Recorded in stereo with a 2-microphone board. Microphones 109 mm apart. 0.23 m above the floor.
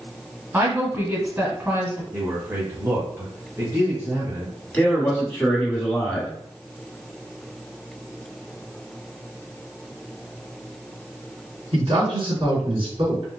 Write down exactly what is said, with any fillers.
I hope he gets that prize. They were afraid to look, but they did examine it. Taylor wasn't sure he was alive. He dodges about in his boat,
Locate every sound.
0.5 s a woman speaking: 20° right (ahead or behind), 1.3 m
2.1 s a man speaking: 20° right (ahead or behind), 1.5 m
4.7 s a man speaking: 10° left (ahead or behind), 1.7 m
11.7 s a man speaking: 55° right (ahead or behind), 2 m